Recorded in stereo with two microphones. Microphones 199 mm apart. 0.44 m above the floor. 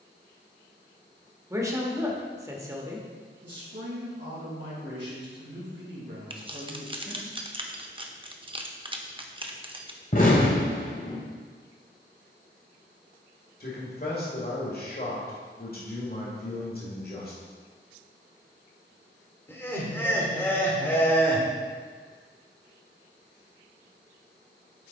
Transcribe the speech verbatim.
Where shall we look? Said Sylvie. The spring and autumn migrations to new feeding grounds tell you it's changing. To confess that I was shocked were to do my feelings an injustice.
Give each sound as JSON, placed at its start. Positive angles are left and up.
{"t": 1.5, "sound": "a man speaking", "side_deg": -15, "distance_m": 1.0}
{"t": 3.4, "sound": "a man speaking", "side_deg": -65, "distance_m": 2.5}
{"t": 6.3, "sound": "keys jangling", "side_deg": -25, "distance_m": 0.6}
{"t": 10.1, "sound": "an explosion", "side_deg": 45, "distance_m": 1.5}
{"t": 13.6, "sound": "a man speaking", "side_deg": 50, "distance_m": 1.5}
{"t": 19.5, "sound": "laughter", "side_deg": 10, "distance_m": 1.5}